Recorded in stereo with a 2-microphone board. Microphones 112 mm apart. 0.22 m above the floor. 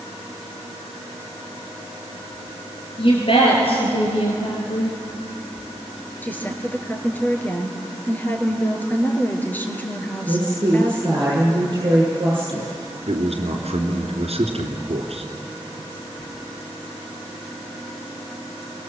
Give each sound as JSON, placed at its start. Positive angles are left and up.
{"t": 3.0, "sound": "a woman speaking", "side_deg": 50, "distance_m": 4.5}
{"t": 6.2, "sound": "a woman speaking", "side_deg": 15, "distance_m": 3.5}
{"t": 10.3, "sound": "a woman speaking", "side_deg": -45, "distance_m": 8.5}
{"t": 13.1, "sound": "a man speaking", "side_deg": -65, "distance_m": 3.0}